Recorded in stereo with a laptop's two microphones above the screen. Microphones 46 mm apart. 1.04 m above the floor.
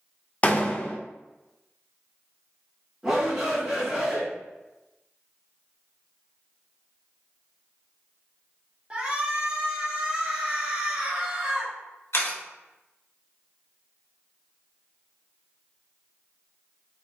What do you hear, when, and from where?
0.4 s a door slam: 30° left (ahead or behind), 0.6 m
3.0 s a shout: 25° right (ahead or behind), 0.9 m
8.9 s a shout: 25° right (ahead or behind), 1.0 m
12.1 s a camera shutter: 65° left (ahead or behind), 1.6 m